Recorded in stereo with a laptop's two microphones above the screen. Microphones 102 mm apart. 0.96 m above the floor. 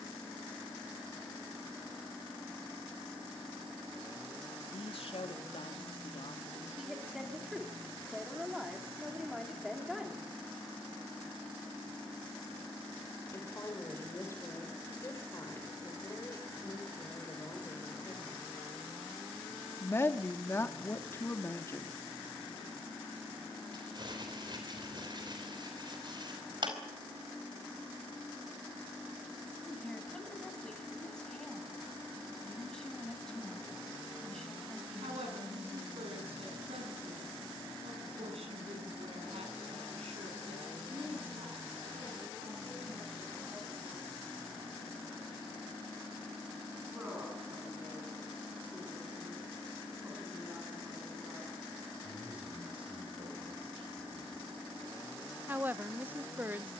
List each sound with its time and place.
4.7 s a man speaking: 60° left (ahead or behind), 2.0 m; by 6.7 s 70° left (ahead or behind), 3 m
6.8 s a woman speaking: 5° right (ahead or behind), 2.5 m
13.3 s a woman speaking: 25° left (ahead or behind), 4.5 m
19.8 s a woman speaking: 25° left (ahead or behind), 1.4 m
23.7 s crumpling: 45° right (ahead or behind), 4 m
26.6 s a clap: 50° right (ahead or behind), 4 m
29.6 s a woman speaking: 5° left (ahead or behind), 9 m
35.0 s a woman speaking: 75° right (ahead or behind), 8 m
40.9 s a woman speaking: 60° right (ahead or behind), 8.5 m
46.9 s a woman speaking: 20° right (ahead or behind), 8 m
52.0 s a man speaking: 60° right (ahead or behind), 6.5 m
55.5 s a woman speaking: 20° right (ahead or behind), 0.5 m